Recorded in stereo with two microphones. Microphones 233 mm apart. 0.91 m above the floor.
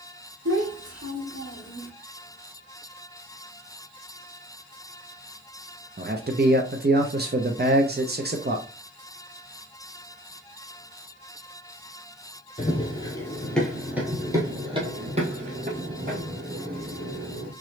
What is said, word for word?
I'll have to be up at the office for the bags at six o'clock.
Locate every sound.
0.5 s a child speaking: 80° right, 1.2 m
6.0 s a man speaking: 45° right (ahead or behind), 0.5 m
12.6 s running footsteps: 30° left (ahead or behind), 1.1 m; by 17.5 s 45° right (ahead or behind), 2.5 m